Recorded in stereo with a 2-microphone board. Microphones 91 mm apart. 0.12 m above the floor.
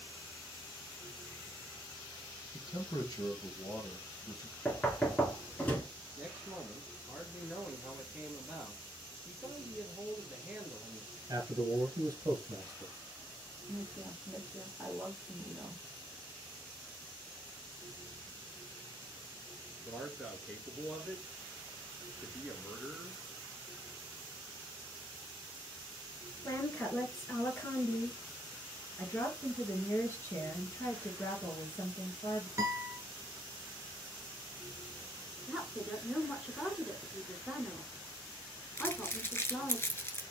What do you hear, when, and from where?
2.5 s a man speaking: 45° left (ahead or behind), 1.8 m
4.7 s knocking: 20° left (ahead or behind), 1.4 m
6.2 s a man speaking: 15° right (ahead or behind), 1.9 m
11.3 s a man speaking: 40° right (ahead or behind), 1.9 m
13.7 s a woman speaking: 10° right (ahead or behind), 2.5 m
19.9 s a man speaking: centre (ahead or behind), 1.9 m
26.4 s a woman speaking: 30° left (ahead or behind), 2.0 m
29.0 s a woman speaking: 25° left (ahead or behind), 2 m
32.6 s a guitar: 35° right (ahead or behind), 1.2 m
35.5 s a woman speaking: 5° right (ahead or behind), 1.1 m
38.8 s crumpling: 25° left (ahead or behind), 0.9 m